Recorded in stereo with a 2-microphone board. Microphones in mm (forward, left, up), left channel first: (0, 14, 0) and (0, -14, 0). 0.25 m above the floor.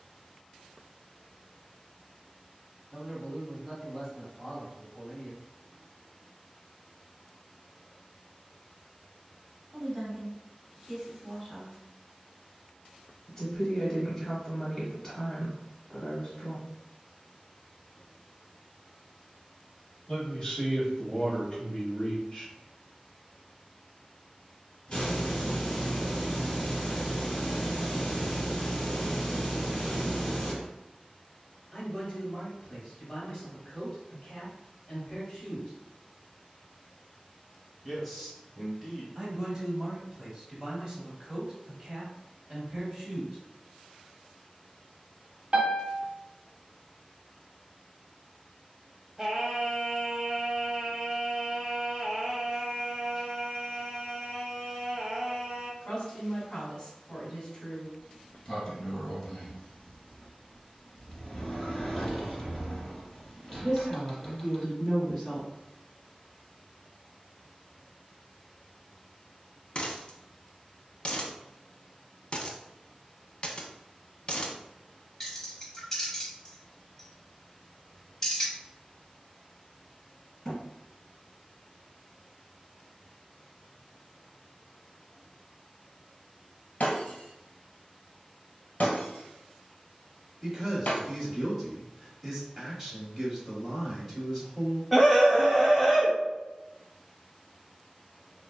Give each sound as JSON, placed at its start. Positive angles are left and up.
{"t": 2.9, "sound": "a man speaking", "side_deg": -25, "distance_m": 1.6}
{"t": 9.7, "sound": "a woman speaking", "side_deg": -15, "distance_m": 1.3}
{"t": 13.3, "sound": "a woman speaking", "side_deg": 20, "distance_m": 1.2}
{"t": 20.1, "sound": "a man speaking", "side_deg": 25, "distance_m": 1.1}
{"t": 24.9, "sound": "a hiss", "side_deg": 35, "distance_m": 1.7}
{"t": 31.7, "sound": "a man speaking", "side_deg": 25, "distance_m": 1.8}
{"t": 37.8, "sound": "a man speaking", "side_deg": 10, "distance_m": 1.0}
{"t": 39.1, "sound": "a man speaking", "side_deg": -25, "distance_m": 1.1}
{"t": 45.5, "sound": "a piano", "side_deg": -35, "distance_m": 0.5}
{"t": 49.2, "sound": "singing", "side_deg": -10, "distance_m": 0.7}
{"t": 55.8, "sound": "a woman speaking", "side_deg": 30, "distance_m": 1.8}
{"t": 58.0, "sound": "a sliding door", "side_deg": 15, "distance_m": 1.7}
{"t": 63.6, "sound": "a woman speaking", "side_deg": -5, "distance_m": 1.9}
{"t": 69.8, "sound": "a dropped coin", "side_deg": 40, "distance_m": 0.5}
{"t": 75.2, "sound": "keys jangling", "side_deg": 20, "distance_m": 0.8}
{"t": 80.5, "sound": "a thud", "side_deg": 15, "distance_m": 1.7}
{"t": 86.8, "sound": "breaking glass", "side_deg": 70, "distance_m": 1.2}
{"t": 90.4, "sound": "a man speaking", "side_deg": -10, "distance_m": 1.3}
{"t": 94.9, "sound": "a scream", "side_deg": 5, "distance_m": 0.9}